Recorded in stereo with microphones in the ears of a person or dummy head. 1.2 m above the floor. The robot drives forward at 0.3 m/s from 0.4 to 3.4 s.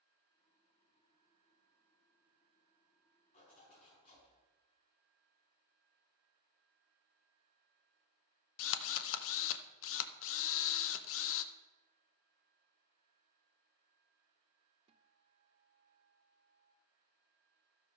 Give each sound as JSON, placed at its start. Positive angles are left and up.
{"t": 3.3, "sound": "a zipper", "side_deg": 40, "distance_m": 4.5}
{"t": 8.6, "sound": "a drill", "side_deg": 75, "distance_m": 0.7}
{"t": 14.9, "sound": "a guitar", "side_deg": -25, "distance_m": 0.6}